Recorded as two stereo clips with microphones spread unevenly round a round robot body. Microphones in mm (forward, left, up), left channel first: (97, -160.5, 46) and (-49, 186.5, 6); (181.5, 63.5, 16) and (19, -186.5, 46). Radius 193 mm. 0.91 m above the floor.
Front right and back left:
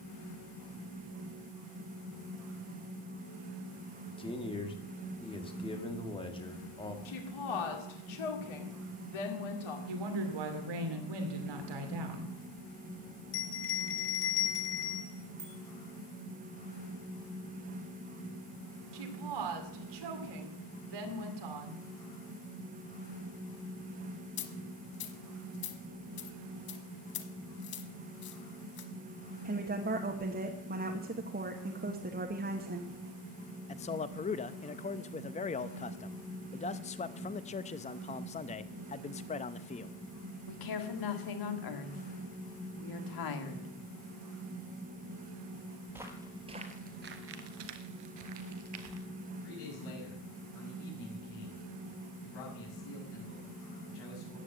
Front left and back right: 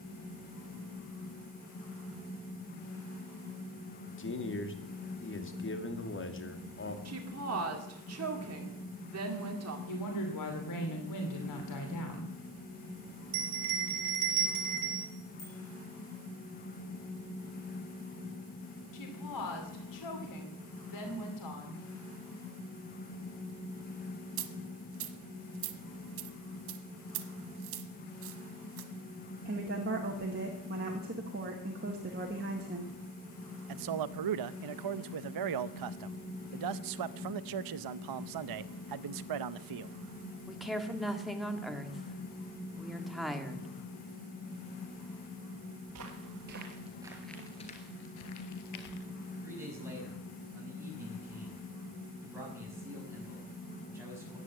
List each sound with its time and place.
4.1 s a man speaking: 10° left, 2 m
7.0 s a woman speaking: 85° right, 2 m
9.9 s a woman speaking: 95° left, 2.5 m
13.3 s a bell: 120° right, 3 m
15.4 s a bicycle bell: 25° left, 8 m
18.9 s a woman speaking: 90° left, 2.5 m
24.4 s a dropped coin: 115° right, 1.1 m
29.4 s a woman speaking: 175° left, 1.1 m
33.7 s a man speaking: 140° right, 0.6 m
40.5 s a woman speaking: 30° right, 2.5 m
45.9 s footsteps: 160° right, 1.6 m; by 49.1 s 65° left, 1.6 m
49.4 s a man speaking: 40° right, 6.5 m